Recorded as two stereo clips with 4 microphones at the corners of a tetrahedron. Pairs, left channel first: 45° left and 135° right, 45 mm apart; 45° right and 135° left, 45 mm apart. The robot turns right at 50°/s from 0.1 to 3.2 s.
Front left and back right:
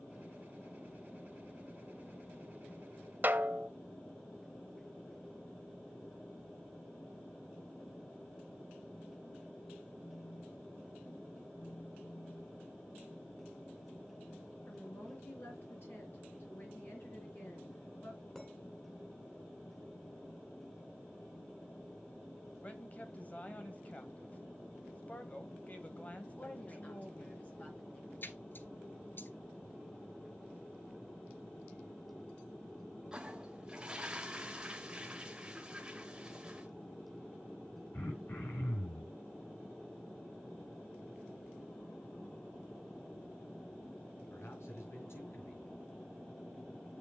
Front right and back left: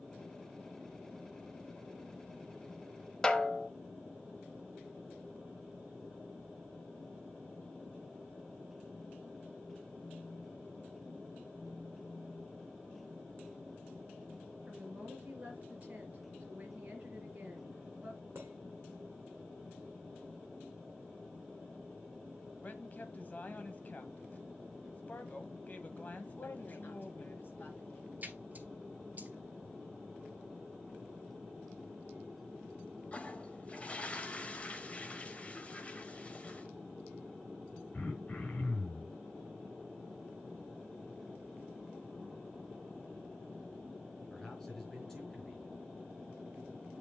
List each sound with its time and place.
3.2 s a snare drum: 115° right, 1.2 m
10.0 s a phone buzzing: 40° left, 5 m
14.7 s a woman speaking: 75° left, 4.5 m
18.4 s a clink: 125° left, 2.5 m
22.6 s a man speaking: 5° right, 1.9 m
26.2 s a woman speaking: 5° right, 4.5 m
28.2 s a splash: 85° left, 1.0 m
33.1 s a toilet flushing: 80° right, 1.4 m
37.9 s throat clearing: 20° left, 4.5 m
44.3 s a man speaking: 35° left, 4.5 m